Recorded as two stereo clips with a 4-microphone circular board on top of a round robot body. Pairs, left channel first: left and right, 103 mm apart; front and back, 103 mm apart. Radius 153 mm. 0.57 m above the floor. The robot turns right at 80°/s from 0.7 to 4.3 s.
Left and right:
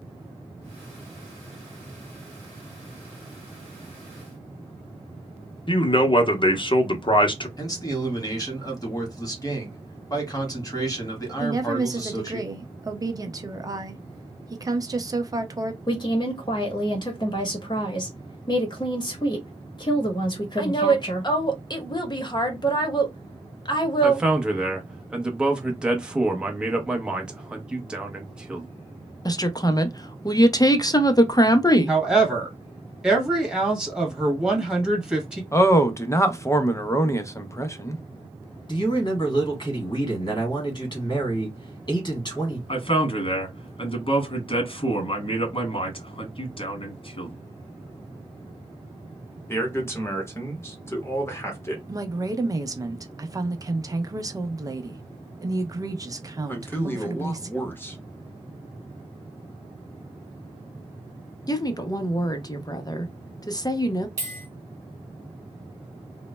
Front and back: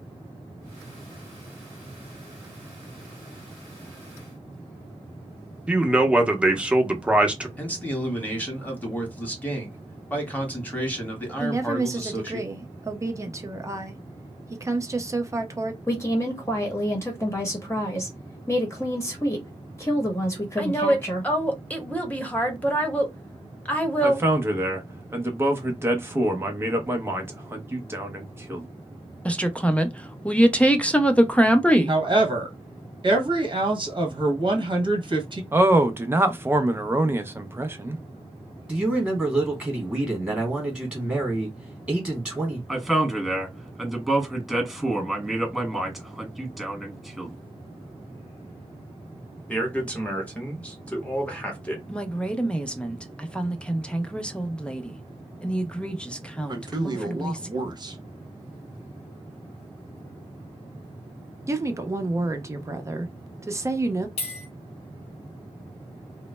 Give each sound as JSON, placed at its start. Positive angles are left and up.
{"t": 5.7, "sound": "a man speaking", "azimuth_deg": 105, "distance_m": 0.8}
{"t": 7.6, "sound": "a man speaking", "azimuth_deg": 65, "distance_m": 1.4}
{"t": 11.4, "sound": "a woman speaking", "azimuth_deg": -130, "distance_m": 0.7}
{"t": 15.9, "sound": "a woman speaking", "azimuth_deg": 60, "distance_m": 1.0}
{"t": 20.6, "sound": "a woman speaking", "azimuth_deg": 70, "distance_m": 1.1}
{"t": 24.0, "sound": "a man speaking", "azimuth_deg": -160, "distance_m": 0.8}
{"t": 29.2, "sound": "a woman speaking", "azimuth_deg": 70, "distance_m": 0.6}
{"t": 31.9, "sound": "a woman speaking", "azimuth_deg": -170, "distance_m": 1.5}
{"t": 35.5, "sound": "a man speaking", "azimuth_deg": 130, "distance_m": 0.6}
{"t": 38.7, "sound": "a man speaking", "azimuth_deg": 100, "distance_m": 1.5}
{"t": 42.7, "sound": "a man speaking", "azimuth_deg": 95, "distance_m": 1.5}
{"t": 49.5, "sound": "a man speaking", "azimuth_deg": 65, "distance_m": 1.2}
{"t": 51.9, "sound": "a woman speaking", "azimuth_deg": -75, "distance_m": 0.7}
{"t": 56.5, "sound": "a man speaking", "azimuth_deg": 150, "distance_m": 0.9}
{"t": 61.5, "sound": "a woman speaking", "azimuth_deg": 125, "distance_m": 0.7}
{"t": 64.2, "sound": "a bell", "azimuth_deg": -25, "distance_m": 0.7}